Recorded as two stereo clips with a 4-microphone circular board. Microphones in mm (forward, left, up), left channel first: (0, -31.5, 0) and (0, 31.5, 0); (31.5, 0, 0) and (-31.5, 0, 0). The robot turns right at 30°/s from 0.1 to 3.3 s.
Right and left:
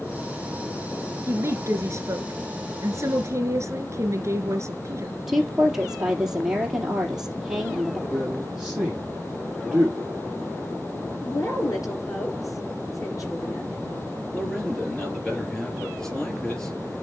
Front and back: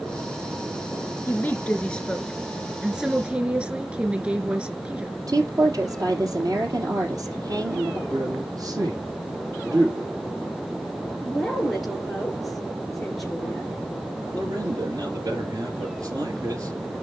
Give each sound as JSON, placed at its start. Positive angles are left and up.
{"t": 1.3, "sound": "a woman speaking", "azimuth_deg": 60, "distance_m": 2.5}
{"t": 5.3, "sound": "a woman speaking", "azimuth_deg": 170, "distance_m": 3.5}
{"t": 8.1, "sound": "a man speaking", "azimuth_deg": 175, "distance_m": 3.5}
{"t": 11.2, "sound": "a woman speaking", "azimuth_deg": -85, "distance_m": 3.0}
{"t": 14.3, "sound": "a man speaking", "azimuth_deg": -170, "distance_m": 3.0}